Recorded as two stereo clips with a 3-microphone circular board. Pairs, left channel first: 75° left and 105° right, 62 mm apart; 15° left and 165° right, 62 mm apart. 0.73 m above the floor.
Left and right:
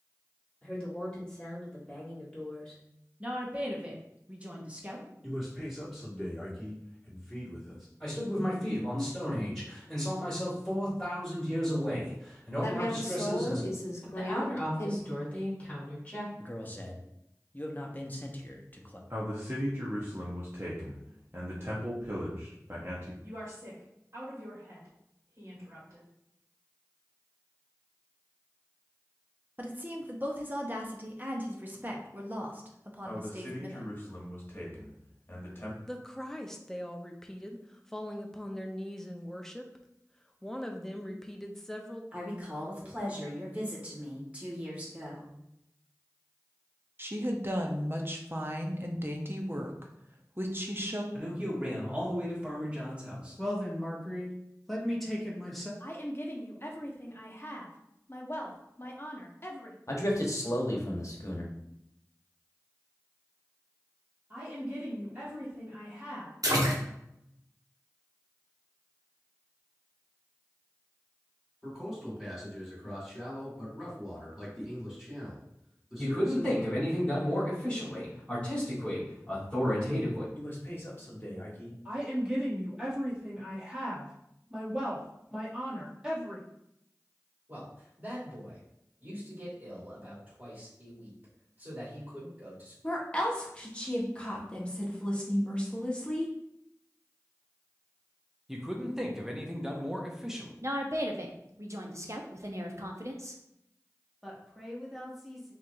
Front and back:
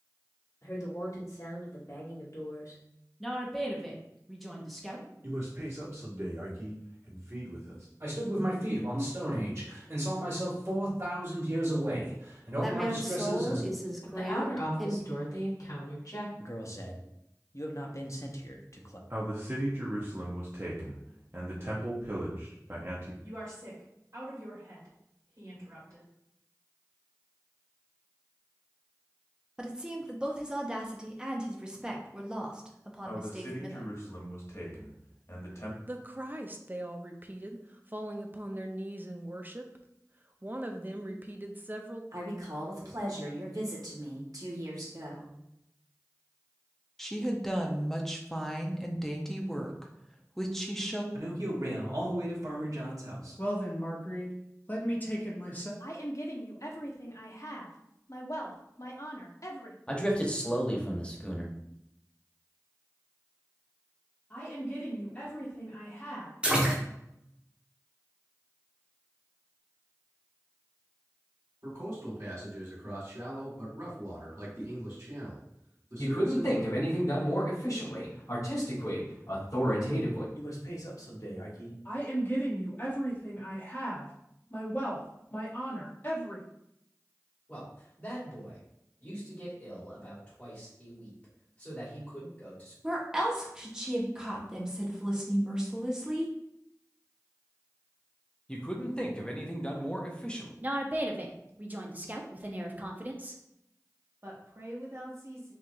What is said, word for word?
I heard the wonted sound of the banging of doors. "Not a bit of it," rejoined the scout. I stood with my feet upon the Stone Age and saw myself four thousand years away, and over That my man's distresses soul as is as At the great outer office in door, they encountered Jack. The girl said, "You have not been sent here to club." How the city Jerusalem was taken, and the temple pillaged by Anti. "You are sick, out of your head," he interrupted. But it seemed that both his audacity and his respect were lost upon How Miss the Daisy city Miller. Jerusalem was taken, and the temple. "The Christ," they all repeated, falling upon their knees in worship. One of them repeated several. "I recall with pleasure your visit to me two years ago." She had done much fine and dainty work, which she showed. Pinocchio ran all the way to Farmer John's house. "Well then, Marguerite, let me take it myself. I am giving you everything I have. My wealth, my honor, everything." I drifted slowly from the schooner. "I am giving you everything I have." For coastal passages across shallow but rough water like the English Channel. The you couldn't think of anything done more efficiently, artistically, authoritatively. You must pace up someday, Ike. "I am giving you everything I have. My wealth, my honor, every..." Well, that boy used to get ill about twice a week, so that he couldn't go to school. "Where else could she have caught them?" said Felicity mercilessly. You couldn't think of anything done more efficiently. "Not a bit of it," rejoined the scout with an air of confidence. "But pray without ceasing."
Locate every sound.
0.6 s a woman speaking: 5° right, 2 m
3.2 s a woman speaking: 70° right, 0.9 m
5.2 s a man speaking: 170° left, 2 m
8.0 s a man speaking: 160° left, 2 m
12.6 s a woman speaking: 105° left, 0.9 m
14.0 s a woman speaking: 10° left, 2.5 m
16.4 s a man speaking: 20° left, 0.7 m
19.1 s a man speaking: 135° right, 0.8 m
23.2 s a woman speaking: 145° right, 2 m
29.6 s a woman speaking: 100° right, 0.7 m
33.0 s a man speaking: 35° left, 1.4 m
35.9 s a woman speaking: 155° left, 0.5 m
42.1 s a woman speaking: 175° right, 1.7 m
47.0 s a woman speaking: 65° right, 0.6 m
51.1 s a man speaking: 175° right, 1.5 m
53.4 s a man speaking: 10° right, 1.1 m
55.8 s a woman speaking: 30° left, 0.9 m
59.9 s a man speaking: 85° left, 1.0 m
64.3 s a woman speaking: 45° right, 1.7 m
66.4 s a splash: 90° right, 0.9 m
71.6 s a man speaking: 170° left, 2.5 m
76.0 s a man speaking: straight ahead, 2.5 m
80.3 s a man speaking: 25° left, 1.4 m
81.8 s a woman speaking: 35° right, 1.7 m
87.5 s a man speaking: 45° right, 2.5 m
92.8 s a woman speaking: 130° left, 1.1 m
98.5 s a man speaking: 35° right, 0.8 m
100.6 s a woman speaking: 110° right, 0.7 m
104.2 s a woman speaking: 165° left, 1.1 m